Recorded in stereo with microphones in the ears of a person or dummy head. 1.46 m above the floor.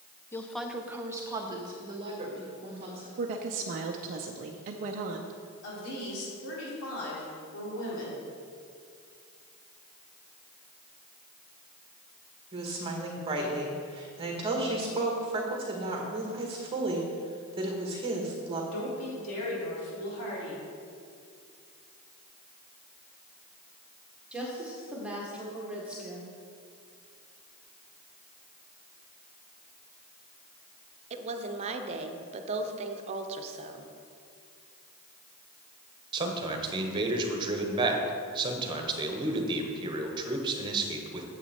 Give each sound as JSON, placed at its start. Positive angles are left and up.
{"t": 0.3, "sound": "a woman speaking", "side_deg": 15, "distance_m": 0.7}
{"t": 3.2, "sound": "a woman speaking", "side_deg": -45, "distance_m": 0.5}
{"t": 5.6, "sound": "a woman speaking", "side_deg": 80, "distance_m": 3.0}
{"t": 12.5, "sound": "a woman speaking", "side_deg": -30, "distance_m": 1.5}
{"t": 18.7, "sound": "a woman speaking", "side_deg": 80, "distance_m": 3.5}
{"t": 24.3, "sound": "a woman speaking", "side_deg": -5, "distance_m": 1.3}
{"t": 31.1, "sound": "a woman speaking", "side_deg": -35, "distance_m": 0.8}
{"t": 36.1, "sound": "a man speaking", "side_deg": -25, "distance_m": 1.2}